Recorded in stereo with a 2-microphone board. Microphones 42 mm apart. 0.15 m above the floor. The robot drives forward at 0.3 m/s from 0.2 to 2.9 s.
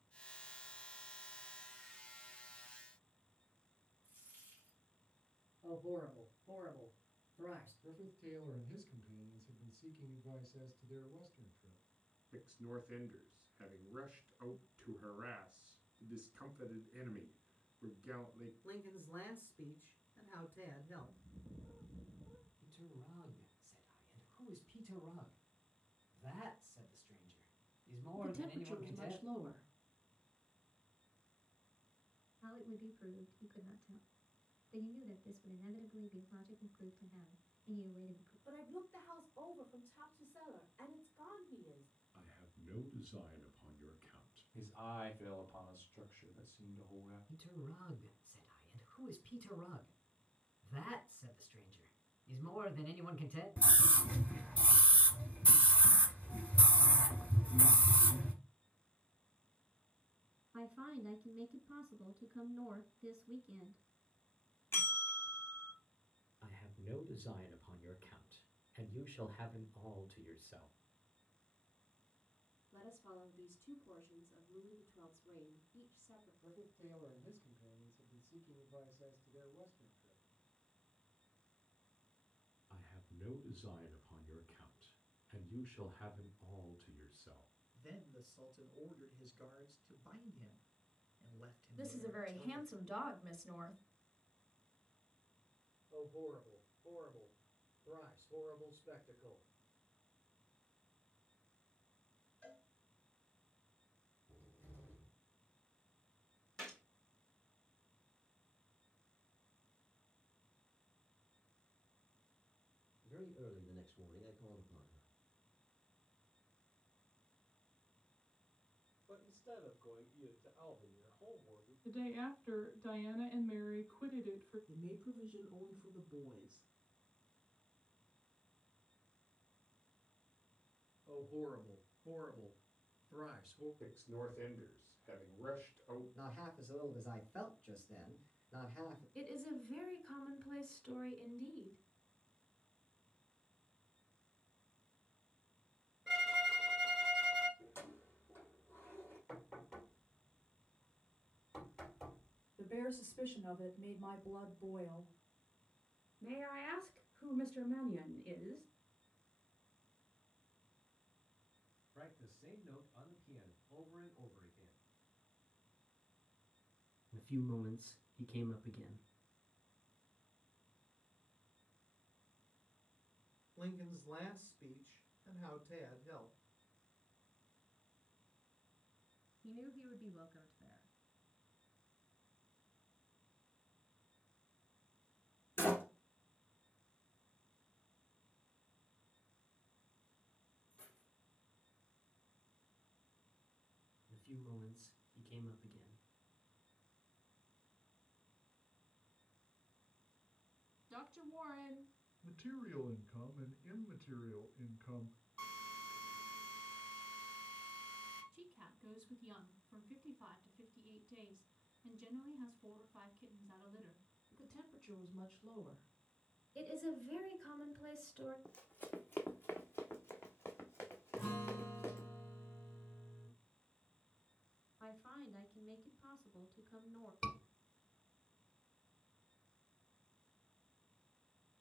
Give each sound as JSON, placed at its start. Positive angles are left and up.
{"t": 4.0, "sound": "a dropped coin", "side_deg": 50, "distance_m": 3.5}
{"t": 5.6, "sound": "a man speaking", "side_deg": 50, "distance_m": 3.0}
{"t": 7.8, "sound": "a man speaking", "side_deg": 10, "distance_m": 3.0}
{"t": 12.3, "sound": "a man speaking", "side_deg": -15, "distance_m": 1.9}
{"t": 18.6, "sound": "a man speaking", "side_deg": 50, "distance_m": 2.0}
{"t": 21.0, "sound": "a bird", "side_deg": -35, "distance_m": 1.1}
{"t": 22.6, "sound": "a man speaking", "side_deg": 15, "distance_m": 1.9}
{"t": 28.2, "sound": "a woman speaking", "side_deg": -20, "distance_m": 1.3}
{"t": 32.4, "sound": "a woman speaking", "side_deg": 15, "distance_m": 1.4}
{"t": 38.5, "sound": "a woman speaking", "side_deg": 40, "distance_m": 3.0}
{"t": 42.1, "sound": "a man speaking", "side_deg": 0, "distance_m": 2.0}
{"t": 44.5, "sound": "a man speaking", "side_deg": 50, "distance_m": 3.5}
{"t": 47.3, "sound": "a man speaking", "side_deg": 30, "distance_m": 1.7}
{"t": 53.6, "sound": "a scream", "side_deg": 30, "distance_m": 1.1}
{"t": 60.5, "sound": "a woman speaking", "side_deg": -20, "distance_m": 1.7}
{"t": 64.7, "sound": "a bell", "side_deg": 65, "distance_m": 0.7}
{"t": 66.4, "sound": "a man speaking", "side_deg": 40, "distance_m": 1.9}
{"t": 72.7, "sound": "a woman speaking", "side_deg": 60, "distance_m": 3.5}
{"t": 76.4, "sound": "a man speaking", "side_deg": 50, "distance_m": 3.5}
{"t": 82.7, "sound": "a man speaking", "side_deg": 20, "distance_m": 1.3}
{"t": 87.7, "sound": "a man speaking", "side_deg": 0, "distance_m": 1.6}
{"t": 91.8, "sound": "a woman speaking", "side_deg": 5, "distance_m": 1.1}
{"t": 95.9, "sound": "a man speaking", "side_deg": 35, "distance_m": 4.0}
{"t": 102.4, "sound": "a cowbell", "side_deg": 25, "distance_m": 1.5}
{"t": 104.3, "sound": "a cupboard door", "side_deg": 55, "distance_m": 3.0}
{"t": 106.6, "sound": "a gunshot", "side_deg": 10, "distance_m": 1.4}
{"t": 113.0, "sound": "a man speaking", "side_deg": 20, "distance_m": 3.0}
{"t": 119.1, "sound": "a man speaking", "side_deg": 45, "distance_m": 3.0}
{"t": 121.8, "sound": "a woman speaking", "side_deg": 25, "distance_m": 1.8}
{"t": 124.7, "sound": "a woman speaking", "side_deg": -15, "distance_m": 1.5}
{"t": 131.1, "sound": "a man speaking", "side_deg": -10, "distance_m": 1.5}
{"t": 133.8, "sound": "a man speaking", "side_deg": 35, "distance_m": 3.5}
{"t": 136.2, "sound": "a man speaking", "side_deg": 20, "distance_m": 2.5}
{"t": 139.2, "sound": "a woman speaking", "side_deg": 15, "distance_m": 1.5}
{"t": 146.1, "sound": "a violin", "side_deg": 5, "distance_m": 1.3}
{"t": 147.6, "sound": "keys jangling", "side_deg": 60, "distance_m": 3.5}
{"t": 149.3, "sound": "knocking", "side_deg": 15, "distance_m": 2.5}
{"t": 152.6, "sound": "a woman speaking", "side_deg": 45, "distance_m": 3.0}
{"t": 156.2, "sound": "a woman speaking", "side_deg": 15, "distance_m": 2.0}
{"t": 161.9, "sound": "a man speaking", "side_deg": 10, "distance_m": 2.5}
{"t": 167.1, "sound": "a man speaking", "side_deg": 25, "distance_m": 1.5}
{"t": 173.6, "sound": "a man speaking", "side_deg": 35, "distance_m": 2.5}
{"t": 179.4, "sound": "a woman speaking", "side_deg": 5, "distance_m": 1.3}
{"t": 185.6, "sound": "a door slam", "side_deg": 60, "distance_m": 1.8}
{"t": 190.7, "sound": "keys jangling", "side_deg": 35, "distance_m": 3.5}
{"t": 194.1, "sound": "a man speaking", "side_deg": 10, "distance_m": 1.7}
{"t": 200.9, "sound": "a woman speaking", "side_deg": -15, "distance_m": 1.3}
{"t": 202.2, "sound": "a man speaking", "side_deg": 20, "distance_m": 1.2}
{"t": 205.4, "sound": "a drill", "side_deg": 40, "distance_m": 3.0}
{"t": 208.3, "sound": "a woman speaking", "side_deg": -15, "distance_m": 1.2}
{"t": 214.3, "sound": "a woman speaking", "side_deg": 15, "distance_m": 1.0}
{"t": 216.6, "sound": "a woman speaking", "side_deg": 15, "distance_m": 2.5}
{"t": 218.4, "sound": "running footsteps", "side_deg": 25, "distance_m": 0.6}
{"t": 221.2, "sound": "a guitar", "side_deg": 60, "distance_m": 4.0}
{"t": 224.8, "sound": "a woman speaking", "side_deg": 15, "distance_m": 1.0}
{"t": 227.2, "sound": "a scream", "side_deg": 20, "distance_m": 1.1}